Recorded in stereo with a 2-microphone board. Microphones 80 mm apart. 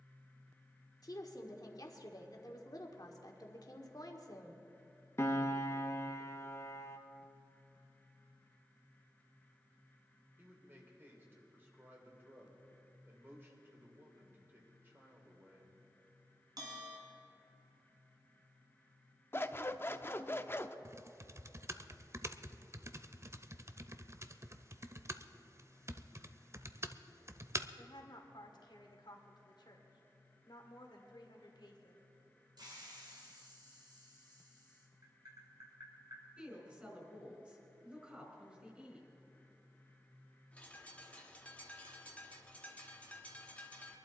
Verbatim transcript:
Tito seemed to think yesterday that there was little prospect of the king's going soon. He would make haste to prescribe a drug and motion to the woman to take the child away. They had not far to carry the coffin to the church, not more than three hundred paces. Feel the cellar walls. Look up onto the eave.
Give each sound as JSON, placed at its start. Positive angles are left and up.
{"t": 1.0, "sound": "a woman speaking", "side_deg": 50, "distance_m": 1.6}
{"t": 5.2, "sound": "a piano", "side_deg": 35, "distance_m": 1.0}
{"t": 10.4, "sound": "a man speaking", "side_deg": -25, "distance_m": 3.0}
{"t": 16.6, "sound": "a bell", "side_deg": -55, "distance_m": 3.5}
{"t": 19.3, "sound": "scissors", "side_deg": 30, "distance_m": 0.6}
{"t": 20.9, "sound": "typing on a keyboard", "side_deg": -35, "distance_m": 0.5}
{"t": 27.8, "sound": "a woman speaking", "side_deg": 65, "distance_m": 2.0}
{"t": 32.6, "sound": "a hiss", "side_deg": -60, "distance_m": 2.5}
{"t": 35.0, "sound": "tapping", "side_deg": -50, "distance_m": 4.5}
{"t": 36.4, "sound": "a woman speaking", "side_deg": -15, "distance_m": 4.0}
{"t": 40.5, "sound": "a bird", "side_deg": 15, "distance_m": 1.4}